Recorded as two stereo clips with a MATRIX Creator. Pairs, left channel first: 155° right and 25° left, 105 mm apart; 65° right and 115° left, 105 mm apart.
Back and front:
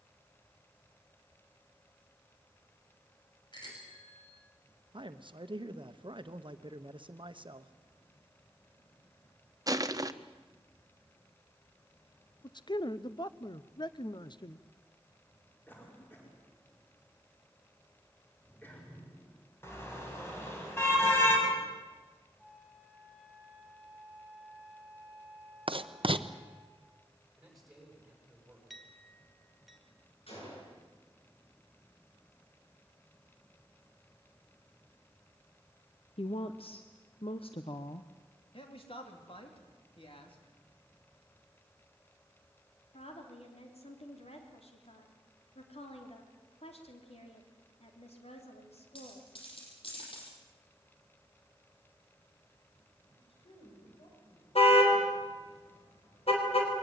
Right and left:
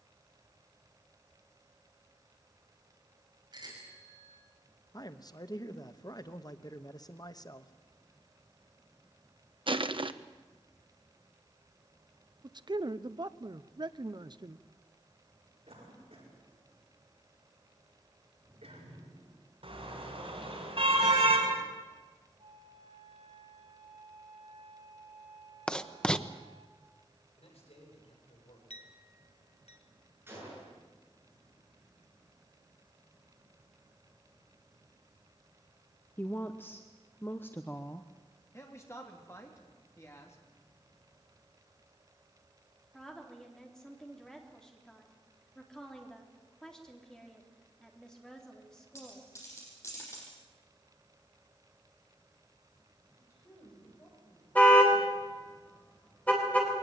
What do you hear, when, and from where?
3.5 s a bicycle bell: 160° left, 7 m
4.9 s a man speaking: 15° right, 1.1 m
9.7 s crushing: 75° left, 0.8 m
12.4 s a man speaking: 160° left, 0.8 m
15.7 s a cough: 130° left, 5 m
19.6 s a car horn: 135° left, 4.5 m
22.4 s a flute: 120° left, 8.5 m
25.7 s writing: 15° left, 0.9 m
27.4 s a man speaking: 65° right, 8.5 m
28.7 s a clink: 65° right, 1.8 m
30.3 s a gunshot: straight behind, 10 m
36.2 s a woman speaking: 135° right, 0.9 m
38.5 s a man speaking: 130° right, 3.5 m
42.9 s a woman speaking: 150° right, 3.5 m
49.0 s a dropped coin: 130° right, 6 m
53.2 s a man speaking: 135° right, 7 m
54.5 s a car horn: 145° right, 4.5 m